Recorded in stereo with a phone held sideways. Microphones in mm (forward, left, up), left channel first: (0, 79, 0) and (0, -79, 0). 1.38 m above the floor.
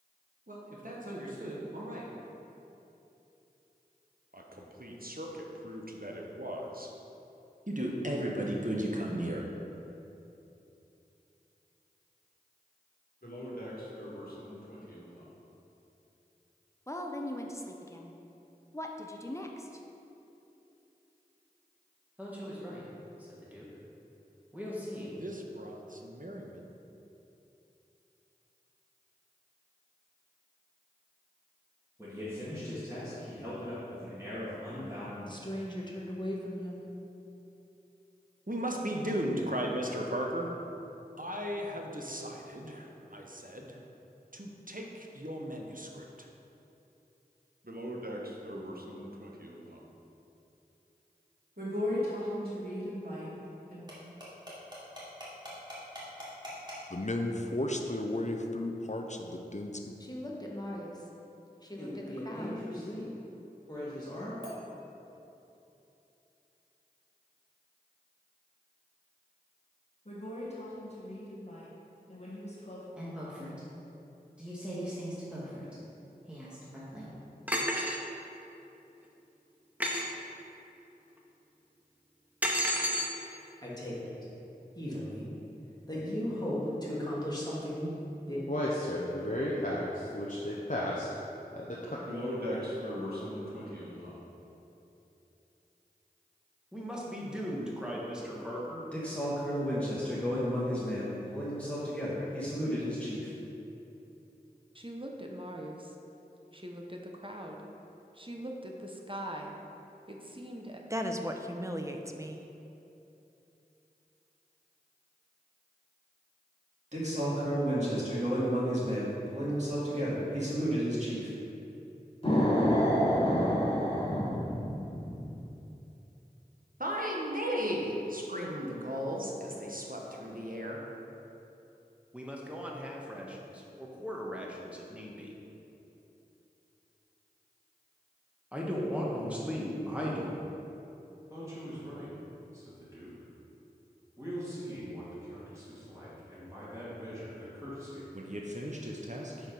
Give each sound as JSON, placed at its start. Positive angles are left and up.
{"t": 0.5, "sound": "a man speaking", "side_deg": -55, "distance_m": 1.0}
{"t": 4.3, "sound": "a man speaking", "side_deg": -65, "distance_m": 0.8}
{"t": 7.7, "sound": "a man speaking", "side_deg": -55, "distance_m": 1.0}
{"t": 13.2, "sound": "a man speaking", "side_deg": 65, "distance_m": 1.9}
{"t": 16.9, "sound": "a woman speaking", "side_deg": 20, "distance_m": 0.6}
{"t": 22.2, "sound": "a man speaking", "side_deg": -10, "distance_m": 1.7}
{"t": 25.2, "sound": "a man speaking", "side_deg": -55, "distance_m": 0.7}
{"t": 32.0, "sound": "a man speaking", "side_deg": -15, "distance_m": 1.8}
{"t": 35.3, "sound": "a woman speaking", "side_deg": 30, "distance_m": 1.1}
{"t": 38.5, "sound": "a man speaking", "side_deg": -60, "distance_m": 0.8}
{"t": 41.2, "sound": "a man speaking", "side_deg": -55, "distance_m": 0.7}
{"t": 47.6, "sound": "a man speaking", "side_deg": -70, "distance_m": 0.9}
{"t": 51.6, "sound": "a woman speaking", "side_deg": -70, "distance_m": 2.5}
{"t": 53.9, "sound": "cutlery clinking", "side_deg": -25, "distance_m": 2.0}
{"t": 56.9, "sound": "a man speaking", "side_deg": 45, "distance_m": 0.6}
{"t": 60.0, "sound": "a woman speaking", "side_deg": 25, "distance_m": 1.0}
{"t": 61.8, "sound": "a woman speaking", "side_deg": 25, "distance_m": 1.0}
{"t": 64.4, "sound": "a clink", "side_deg": -35, "distance_m": 1.7}
{"t": 70.0, "sound": "a woman speaking", "side_deg": 45, "distance_m": 1.4}
{"t": 73.0, "sound": "a woman speaking", "side_deg": -5, "distance_m": 1.1}
{"t": 77.5, "sound": "cutlery clinking", "side_deg": -10, "distance_m": 0.7}
{"t": 83.6, "sound": "a man speaking", "side_deg": 25, "distance_m": 1.9}
{"t": 88.5, "sound": "a man speaking", "side_deg": 55, "distance_m": 0.7}
{"t": 92.1, "sound": "a man speaking", "side_deg": -75, "distance_m": 1.8}
{"t": 96.7, "sound": "a man speaking", "side_deg": -5, "distance_m": 1.4}
{"t": 98.9, "sound": "a man speaking", "side_deg": 10, "distance_m": 1.0}
{"t": 104.8, "sound": "a woman speaking", "side_deg": -35, "distance_m": 0.6}
{"t": 110.9, "sound": "a woman speaking", "side_deg": -20, "distance_m": 0.5}
{"t": 116.9, "sound": "a man speaking", "side_deg": -45, "distance_m": 2.0}
{"t": 122.2, "sound": "an explosion", "side_deg": 35, "distance_m": 1.9}
{"t": 126.8, "sound": "a woman speaking", "side_deg": -60, "distance_m": 1.0}
{"t": 132.1, "sound": "a man speaking", "side_deg": -10, "distance_m": 0.9}
{"t": 138.5, "sound": "a man speaking", "side_deg": -10, "distance_m": 1.1}
{"t": 141.3, "sound": "a man speaking", "side_deg": -20, "distance_m": 2.5}
{"t": 148.1, "sound": "a man speaking", "side_deg": -45, "distance_m": 0.6}